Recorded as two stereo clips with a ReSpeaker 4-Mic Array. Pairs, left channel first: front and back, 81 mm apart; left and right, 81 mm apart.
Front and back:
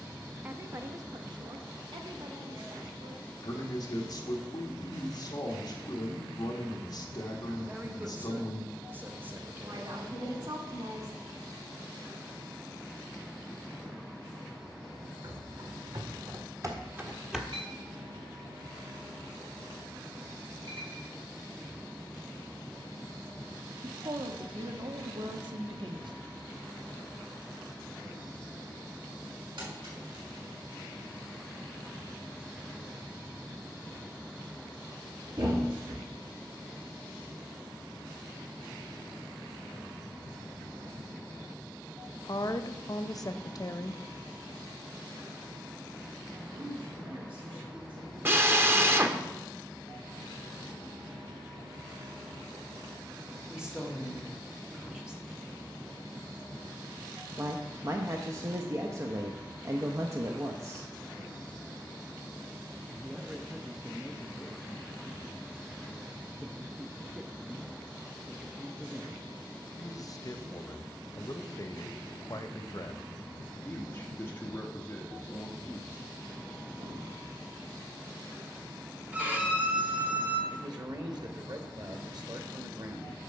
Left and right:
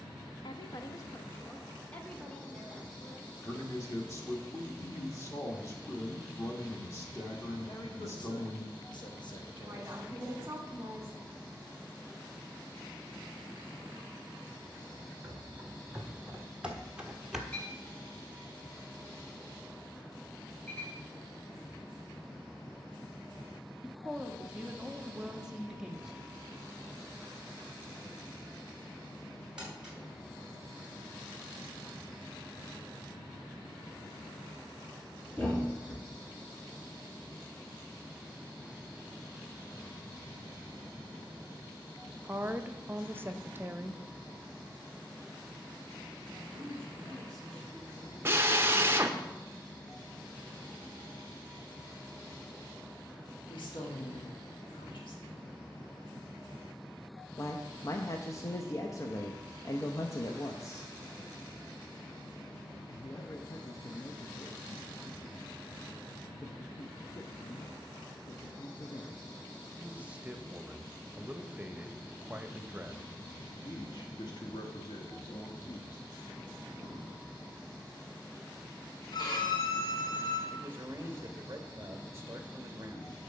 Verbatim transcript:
Everybody was punctual. Everybody used excellent. Turning his head swiftly, he saw his friend running and staggering and stumbling. Right on the heels of sophomores. Horrible, an old worrisome thing. Hard on the secretary. Whose pants is she using? We still need her, consciously. Why, mine hatch as soon as the eggs are ready, and go hunting at once. Whoever it took has been making orders in that company. Don't be a piece of shit, you know? Put your pampers in. She was a stiff woman, a little faded, quietly dressed. Each is to represent his own piece. It was arranged that the Red Cloud would start from the ground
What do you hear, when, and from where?
0.4 s a woman speaking: 110° left, 0.7 m; by 3.2 s 175° left, 2.5 m
3.4 s a man speaking: 35° left, 1.3 m
7.7 s a man speaking: 115° left, 1.1 m
9.6 s a woman speaking: 150° right, 2.5 m
15.2 s running footsteps: 170° right, 2.5 m; by 17.4 s 60° right, 0.8 m
17.5 s a clink: 170° left, 4 m
23.8 s a woman speaking: 170° right, 1.0 m
29.6 s crumpling: 170° right, 5 m
35.4 s a thud: 165° left, 4 m
42.2 s a woman speaking: 30° right, 0.6 m
46.3 s a woman speaking: 170° left, 5 m
48.2 s a drill: 135° right, 0.7 m
53.5 s a woman speaking: 100° left, 2 m
57.4 s a man speaking: 135° left, 0.6 m
62.9 s a man speaking: 105° left, 0.5 m
69.8 s a man speaking: 20° right, 0.7 m
73.6 s a man speaking: 60° left, 1.3 m
76.8 s breathing: 170° left, 4.5 m
79.1 s a violin: 115° left, 1.5 m
80.5 s a man speaking: 145° right, 1.1 m